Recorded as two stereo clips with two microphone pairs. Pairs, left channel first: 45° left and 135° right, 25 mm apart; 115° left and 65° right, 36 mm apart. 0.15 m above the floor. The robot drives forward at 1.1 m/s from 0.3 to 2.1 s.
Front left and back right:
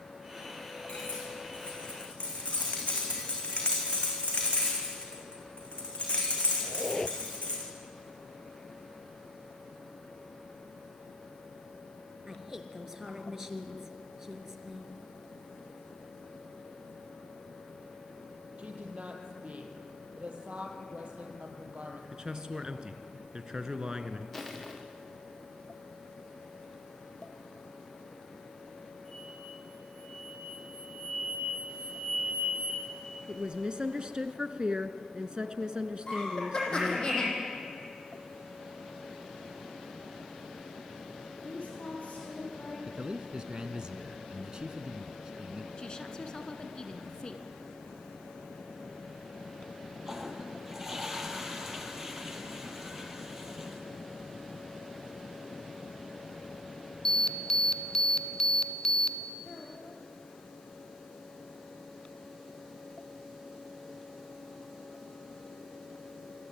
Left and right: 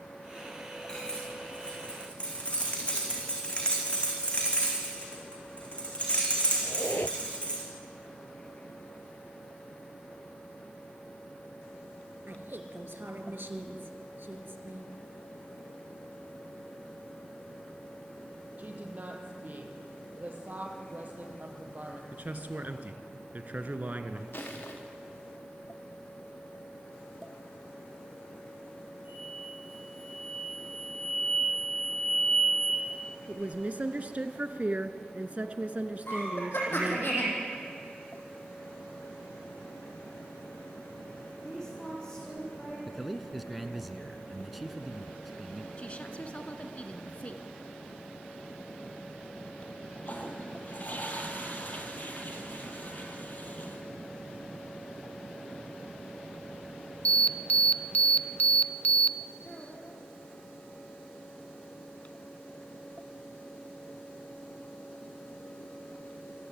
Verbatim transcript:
I hate those horrid machines, she explained. She did not speak. The soft rustling of the garden. The chests were empty, their treasure lying in it. It was misunderstood for fear, and such misunderstandings. The Caliph, his Grand Vizier, and the Chief of the Eunuchs being... She shuts herself up and eating. See.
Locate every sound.
0.9 s cutlery clinking: 50° left, 6.5 m; by 7.6 s 60° left, 5.5 m
6.6 s a squeak: 110° left, 1.0 m
12.3 s a woman speaking: 65° right, 3 m
18.6 s a woman speaking: 110° right, 5.5 m
22.1 s a man speaking: 85° right, 2.5 m
24.3 s crushing: 130° left, 5 m
27.2 s a pop: 15° left, 2.5 m
29.1 s an explosion: 20° right, 6.5 m
33.3 s a woman speaking: 100° right, 1.7 m
36.1 s laughter: 100° left, 8 m
41.4 s a woman speaking: 45° left, 9 m
42.9 s a man speaking: 155° right, 1.4 m
45.8 s a woman speaking: 85° left, 2 m
50.1 s a toilet flushing: 150° left, 2.5 m
57.0 s an alarm: 95° left, 0.9 m
59.4 s a child speaking: 70° left, 5.5 m